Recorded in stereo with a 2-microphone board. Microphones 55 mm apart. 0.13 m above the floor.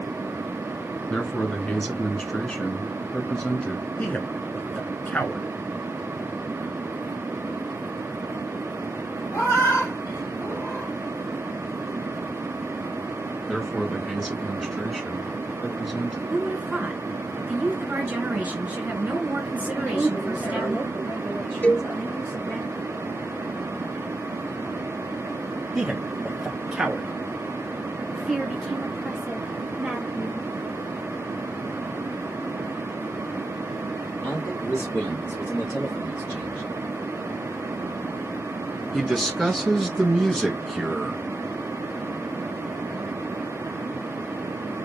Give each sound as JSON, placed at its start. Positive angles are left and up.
{"t": 1.1, "sound": "a man speaking", "side_deg": 20, "distance_m": 1.2}
{"t": 4.0, "sound": "a man speaking", "side_deg": 30, "distance_m": 1.2}
{"t": 9.3, "sound": "a cat meowing", "side_deg": 65, "distance_m": 2.0}
{"t": 13.5, "sound": "a man speaking", "side_deg": 0, "distance_m": 1.7}
{"t": 16.3, "sound": "a woman speaking", "side_deg": -30, "distance_m": 1.6}
{"t": 19.8, "sound": "a woman speaking", "side_deg": 35, "distance_m": 2.0}
{"t": 21.6, "sound": "a cowbell", "side_deg": 20, "distance_m": 0.6}
{"t": 25.8, "sound": "a man speaking", "side_deg": -10, "distance_m": 1.2}
{"t": 28.1, "sound": "a woman speaking", "side_deg": -10, "distance_m": 1.3}
{"t": 34.2, "sound": "a man speaking", "side_deg": 50, "distance_m": 3.0}
{"t": 38.9, "sound": "a man speaking", "side_deg": 5, "distance_m": 1.2}